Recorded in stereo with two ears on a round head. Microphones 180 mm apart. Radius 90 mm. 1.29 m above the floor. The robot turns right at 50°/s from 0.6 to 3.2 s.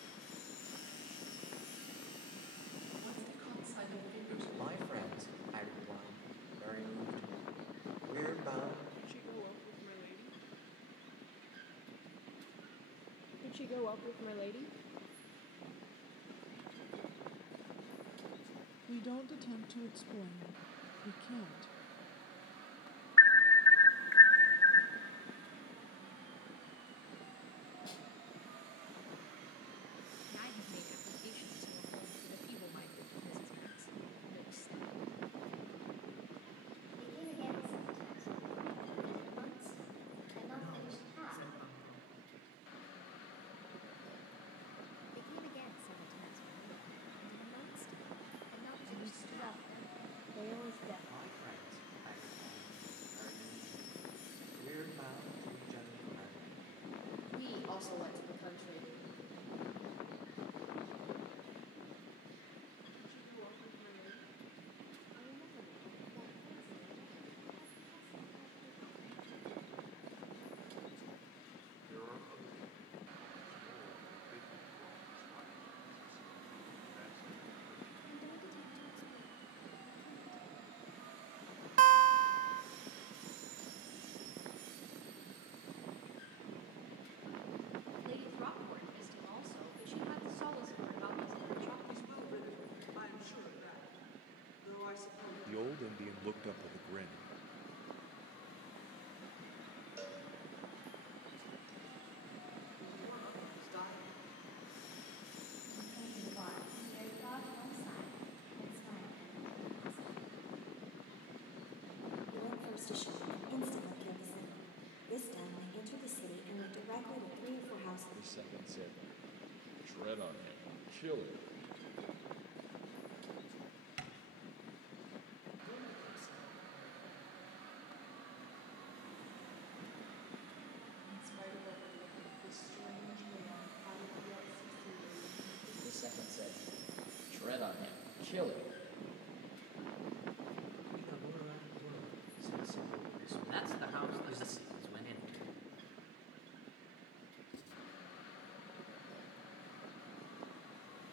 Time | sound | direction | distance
3.0 | a woman speaking | 75° right (ahead or behind) | 7.5 m
4.6 | a man speaking | 25° right (ahead or behind) | 2.5 m
9.0 | a woman speaking | 40° left (ahead or behind) | 1.1 m
13.4 | a woman speaking | 30° left (ahead or behind) | 0.5 m
18.9 | a woman speaking | 25° left (ahead or behind) | 0.7 m
23.2 | an alarm | 15° left (ahead or behind) | 0.7 m
27.9 | a snare drum | 25° left (ahead or behind) | 1.9 m
30.3 | a woman speaking | 50° left (ahead or behind) | 1.3 m
37.0 | a woman speaking | 5° right (ahead or behind) | 7 m
40.5 | a man speaking | 80° left | 5 m
45.1 | a woman speaking | 45° left (ahead or behind) | 1.1 m
48.9 | a woman speaking | 10° right (ahead or behind) | 1.1 m
51.1 | a man speaking | 20° right (ahead or behind) | 3.5 m
57.3 | a woman speaking | 20° left (ahead or behind) | 3 m
63.0 | a woman speaking | 60° left (ahead or behind) | 1.6 m
65.2 | a woman speaking | 10° right (ahead or behind) | 1.8 m
71.9 | a man speaking | 10° right (ahead or behind) | 3 m
78.1 | a woman speaking | 45° left (ahead or behind) | 3 m
81.8 | a guitar | 40° right (ahead or behind) | 0.6 m
88.0 | a woman speaking | 75° right (ahead or behind) | 3 m
91.9 | a woman speaking | 70° left (ahead or behind) | 4.5 m
95.5 | a man speaking | 35° right (ahead or behind) | 0.7 m
100.0 | a cowbell | 15° right (ahead or behind) | 2.5 m
102.8 | a man speaking | 70° left (ahead or behind) | 3 m
105.7 | a woman speaking | 10° left (ahead or behind) | 9.5 m
112.3 | a woman speaking | 60° left (ahead or behind) | 3 m
118.2 | a man speaking | 40° right (ahead or behind) | 1.4 m
124.0 | tapping | 55° right (ahead or behind) | 1.9 m
125.7 | a man speaking | 55° left (ahead or behind) | 4.5 m
131.1 | a woman speaking | 20° right (ahead or behind) | 5.5 m
135.8 | a man speaking | 30° right (ahead or behind) | 2 m
140.9 | a man speaking | 75° right (ahead or behind) | 3.5 m
143.5 | a man speaking | 80° right | 3 m
147.5 | writing | 80° left | 1.9 m